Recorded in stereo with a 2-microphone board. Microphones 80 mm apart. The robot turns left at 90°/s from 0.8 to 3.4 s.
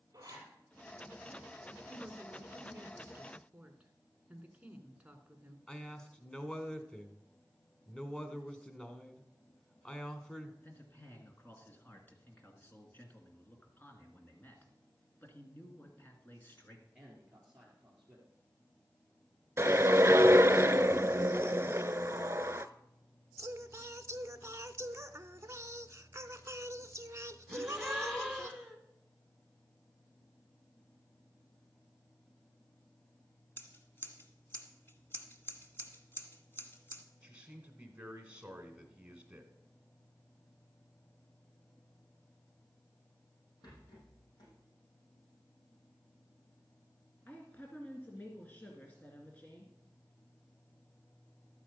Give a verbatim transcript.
I asked no other thing, no other was denied. I offered... Sent a pang across his heart to think how this old gentleman would look upon him when they met. But he knew what path lay straight, and he caught sight of Thomas Whittle. Jingle bells, jingle bells, jingle all the way. Oh, what fun it is to ride in one horse. She seemed to be very sorry that he is dead. I have peppermints and maple sugar, said Emma Jane.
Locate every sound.
0.1 s a zipper: 55° right (ahead or behind), 4.5 m
1.9 s a woman speaking: 20° right, 1.6 m; by 5.6 s 155° right, 1.6 m
5.7 s a man speaking: 10° left (ahead or behind), 1.1 m
10.6 s a man speaking: 25° left (ahead or behind), 2 m
16.9 s a man speaking: 5° right (ahead or behind), 3 m
19.6 s a whoosh: 35° right (ahead or behind), 0.5 m
23.4 s singing: 40° right (ahead or behind), 0.5 m
27.5 s a gasp: 10° left (ahead or behind), 1.4 m
33.6 s scissors: 30° left (ahead or behind), 1.2 m
37.2 s a man speaking: 15° right (ahead or behind), 1.5 m
43.6 s a rattle: 70° left (ahead or behind), 6.5 m
47.3 s a woman speaking: 20° left (ahead or behind), 2 m